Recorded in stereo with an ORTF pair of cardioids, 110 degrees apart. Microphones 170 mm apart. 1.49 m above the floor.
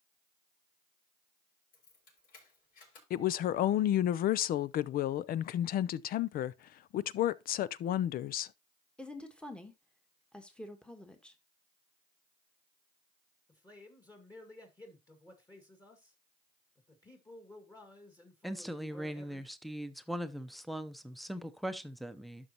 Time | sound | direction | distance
1.7 | keys jangling | 60° left | 6 m
3.1 | a woman speaking | 60° left | 0.5 m
9.0 | a woman speaking | 5° left | 1.4 m
13.5 | a man speaking | 20° left | 2 m
18.4 | a woman speaking | straight ahead | 0.8 m